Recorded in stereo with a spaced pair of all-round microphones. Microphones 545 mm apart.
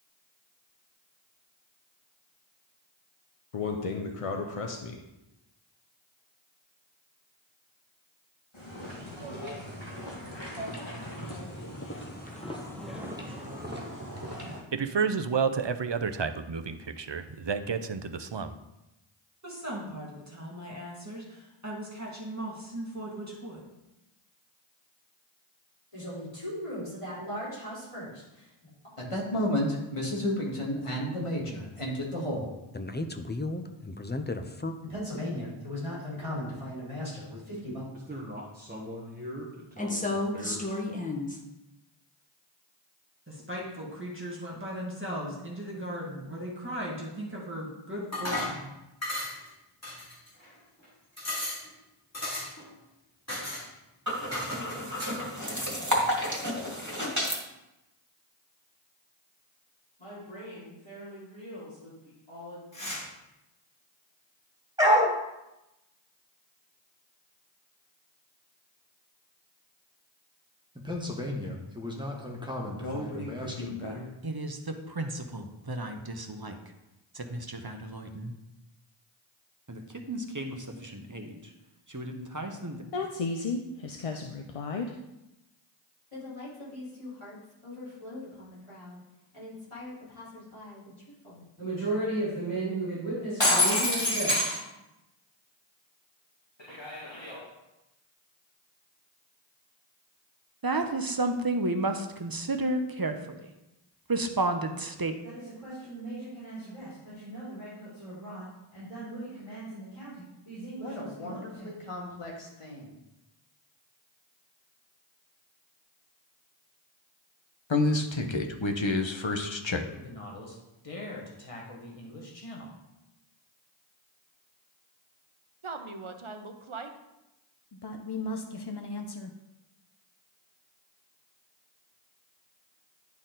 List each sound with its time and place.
3.5 s a man speaking: 80° left, 0.8 m
8.5 s footsteps: 60° left (ahead or behind), 3 m; by 14.6 s 35° right (ahead or behind), 2 m
14.7 s a man speaking: 55° right (ahead or behind), 0.5 m
19.4 s a woman speaking: 30° right (ahead or behind), 1.9 m
25.9 s a woman speaking: 75° left (ahead or behind), 4.5 m
29.0 s a man speaking: 70° left (ahead or behind), 1.8 m
32.7 s a man speaking: 20° left (ahead or behind), 0.5 m
34.8 s a man speaking: 80° left, 4 m
37.9 s a man speaking: 15° right (ahead or behind), 1.1 m
39.8 s a woman speaking: 15° left (ahead or behind), 1.4 m
43.3 s a woman speaking: 20° right (ahead or behind), 2.0 m
48.1 s dishes clattering: 30° left (ahead or behind), 2.5 m
54.1 s breathing: 30° right (ahead or behind), 1.6 m
60.0 s a woman speaking: 55° left (ahead or behind), 3.5 m
62.7 s tearing paper: 35° left (ahead or behind), 3 m
64.8 s a dog barking: 5° right (ahead or behind), 2.5 m
70.8 s a man speaking: 10° right (ahead or behind), 1.3 m
72.8 s a man speaking: 65° left (ahead or behind), 1.1 m
74.2 s a woman speaking: 45° right (ahead or behind), 0.7 m
79.7 s a man speaking: 35° right (ahead or behind), 0.8 m
82.9 s a woman speaking: 80° left, 0.7 m
86.1 s a woman speaking: 65° left (ahead or behind), 4 m
91.6 s a woman speaking: 35° left (ahead or behind), 4 m
93.4 s breaking glass: 75° left (ahead or behind), 3.5 m
96.6 s a man speaking: 55° left (ahead or behind), 2.5 m
100.6 s a woman speaking: 40° right (ahead or behind), 0.6 m
105.2 s a woman speaking: 80° left, 3.5 m
110.8 s a woman speaking: 65° left (ahead or behind), 1.7 m
117.7 s a man speaking: 55° left (ahead or behind), 0.8 m
119.9 s a man speaking: 85° left, 1.6 m
125.6 s a woman speaking: 60° right (ahead or behind), 0.8 m
127.7 s a woman speaking: 50° left (ahead or behind), 0.6 m